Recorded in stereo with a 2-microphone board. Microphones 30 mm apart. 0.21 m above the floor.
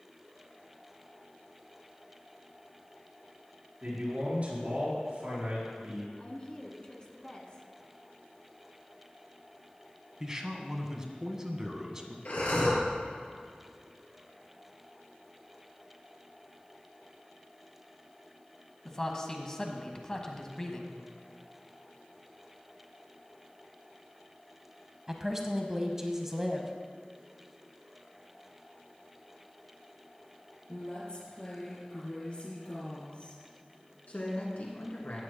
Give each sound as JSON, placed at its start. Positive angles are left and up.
{"t": 3.8, "sound": "a man speaking", "side_deg": -45, "distance_m": 4.0}
{"t": 6.2, "sound": "a woman speaking", "side_deg": 30, "distance_m": 1.7}
{"t": 10.2, "sound": "a man speaking", "side_deg": -20, "distance_m": 1.6}
{"t": 12.2, "sound": "breathing", "side_deg": 55, "distance_m": 4.0}
{"t": 18.9, "sound": "a man speaking", "side_deg": 20, "distance_m": 1.3}
{"t": 25.1, "sound": "a woman speaking", "side_deg": -15, "distance_m": 1.0}
{"t": 30.7, "sound": "a woman speaking", "side_deg": 40, "distance_m": 4.5}
{"t": 34.1, "sound": "a man speaking", "side_deg": 55, "distance_m": 3.0}